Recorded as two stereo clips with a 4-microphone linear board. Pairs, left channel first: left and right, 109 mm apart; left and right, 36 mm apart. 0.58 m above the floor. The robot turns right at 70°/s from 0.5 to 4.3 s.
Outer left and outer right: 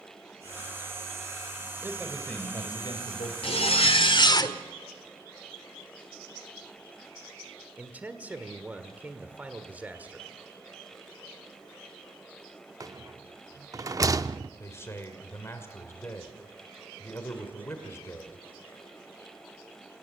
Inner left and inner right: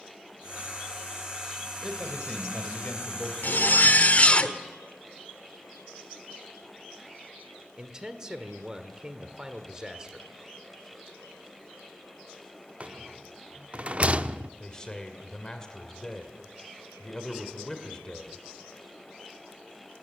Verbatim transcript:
If everything's started against the ball. In ten seventy-one came the final disaster. They say the master is dead. The other with the whip is dead.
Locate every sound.
1.8 s a man speaking: 25° right, 3 m; by 3.3 s 80° left, 3 m
3.4 s a zipper: 75° left, 1.1 m; by 4.6 s 135° left, 1.1 m
7.8 s a man speaking: 15° right (ahead or behind), 1.7 m
12.8 s a rattle: 35° right (ahead or behind), 0.6 m
14.6 s a man speaking: 25° left (ahead or behind), 2 m